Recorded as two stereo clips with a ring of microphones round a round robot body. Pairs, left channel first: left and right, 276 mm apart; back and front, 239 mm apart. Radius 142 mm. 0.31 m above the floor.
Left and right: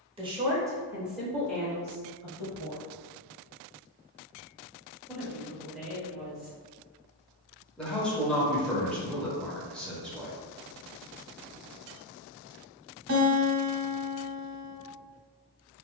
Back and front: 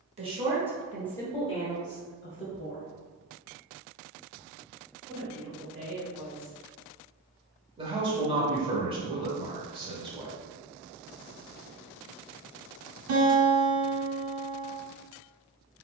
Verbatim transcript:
The Short and Simple Annals of the Poor. What a beautiful day it was. The house will not be furnished, will it, Mark? Said his wife.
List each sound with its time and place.
0.2 s a woman speaking: 35° right, 1.1 m; by 2.8 s 155° left, 1.5 m
5.1 s a woman speaking: straight ahead, 1.2 m
7.8 s a man speaking: 10° left, 1.1 m
13.1 s a guitar: 45° right, 1.2 m